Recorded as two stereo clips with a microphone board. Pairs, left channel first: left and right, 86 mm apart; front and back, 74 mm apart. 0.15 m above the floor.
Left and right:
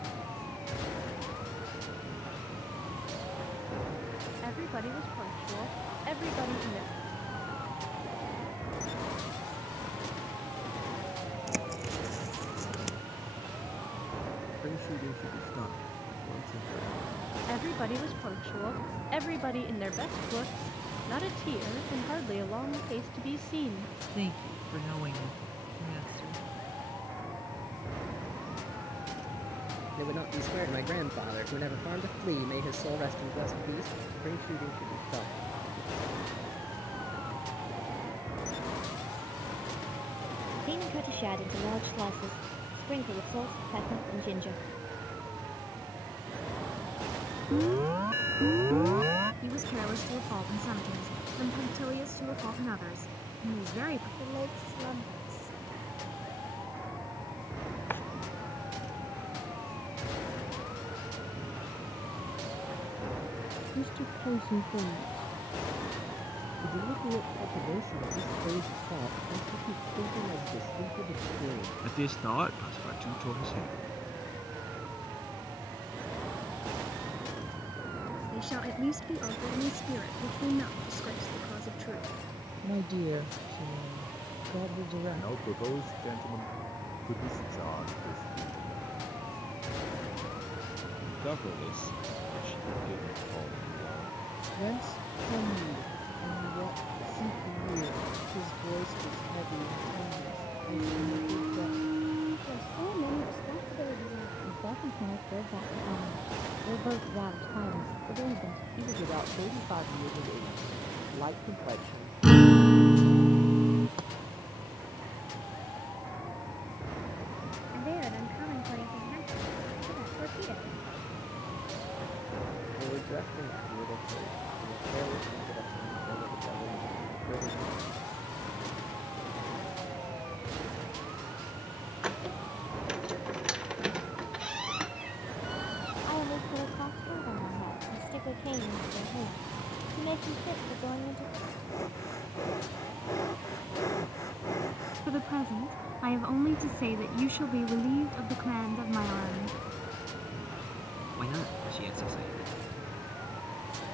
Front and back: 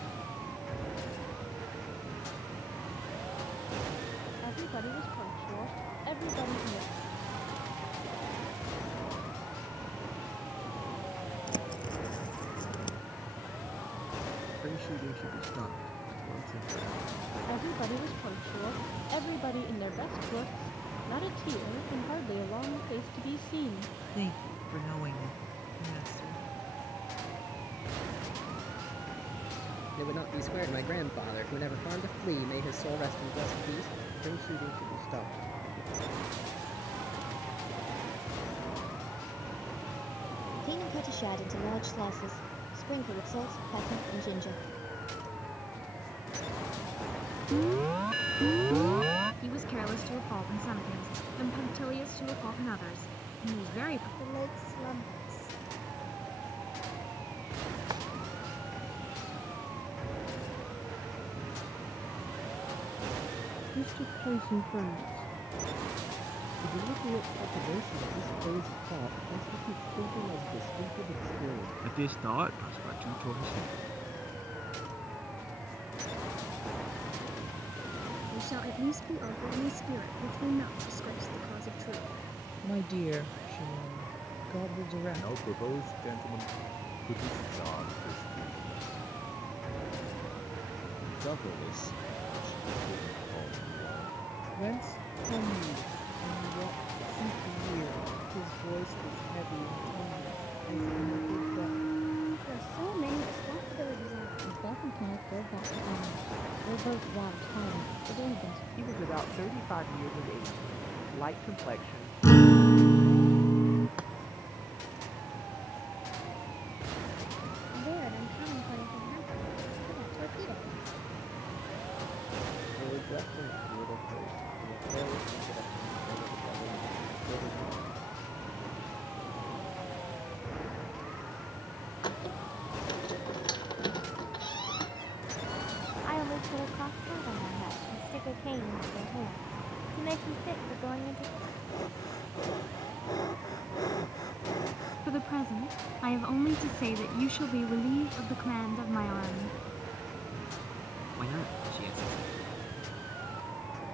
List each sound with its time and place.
4.4 s a woman speaking: 10° right; by 6.8 s 20° right
11.5 s a bird: 5° right
14.6 s a man speaking: 80° left
17.5 s a woman speaking: 10° left
24.1 s a woman speaking: 30° right
30.0 s a man speaking: 40° right
34.2 s a man speaking: 150° left
40.6 s a woman speaking: 20° right
47.5 s an alarm: 110° right
49.4 s a woman speaking: 60° right
54.2 s a woman speaking: 45° right
57.9 s a drawer: 155° left
63.8 s a woman speaking: 75° left
66.6 s a man speaking: 140° right
71.8 s a man speaking: 160° left
78.3 s a woman speaking: 175° right
82.6 s a woman speaking: 80° right
85.1 s a man speaking: 45° left
91.1 s a man speaking: 15° left
94.6 s a woman speaking: 50° left
100.7 s a flute: 50° right
102.5 s a woman speaking: 85° left
104.4 s a woman speaking: 20° right
108.8 s a woman speaking: 70° right
112.2 s a guitar: 10° right
114.0 s chopping: 105° right
117.7 s a woman speaking: 155° right
122.7 s a man speaking: 25° left
132.0 s a squeak: 10° right
136.0 s a woman speaking: 70° left
141.4 s breathing: 35° left
145.1 s a woman speaking: 55° right
151.2 s a man speaking: 150° right